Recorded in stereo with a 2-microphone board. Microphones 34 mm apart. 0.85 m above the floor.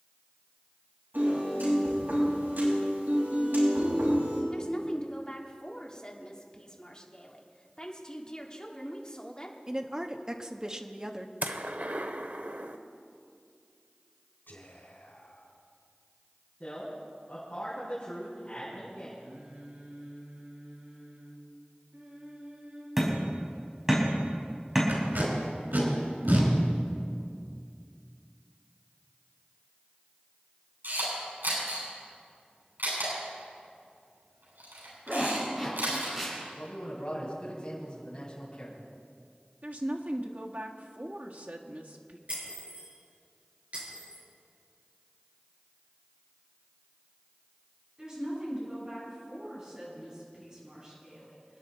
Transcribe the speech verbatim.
There's nothing to go back for, said Miss Peasemarsh gaily. Thanks to you dear children, we've sold it. In an art exhibition the other... Still, a part of the truth had been gained. Everyone abroad has good examples of the national character. There's nothing to go back for, said Miss P. There's nothing to go back for, said Miss Peasemarsh gaily.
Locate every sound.
1.1 s a piano: 75° right (ahead or behind), 6 m
4.5 s a woman speaking: 25° left (ahead or behind), 1.9 m
9.7 s a woman speaking: 20° right (ahead or behind), 1.1 m
11.4 s a gunshot: 55° right (ahead or behind), 0.9 m
14.5 s whispering: 80° left, 3.5 m
16.6 s a man speaking: 35° left (ahead or behind), 6.5 m
19.2 s singing: 60° right (ahead or behind), 5.5 m
23.0 s hammering: 10° right (ahead or behind), 4 m
24.9 s tape being pulled: 75° right (ahead or behind), 4.5 m
30.8 s a camera shutter: 80° right, 7.5 m
35.1 s a zipper: 10° right (ahead or behind), 6.5 m
36.6 s a man speaking: 25° left (ahead or behind), 5.5 m
39.6 s a woman speaking: 60° right (ahead or behind), 1.6 m
42.3 s breaking glass: 40° right (ahead or behind), 6.5 m
48.0 s a woman speaking: 25° right (ahead or behind), 7.5 m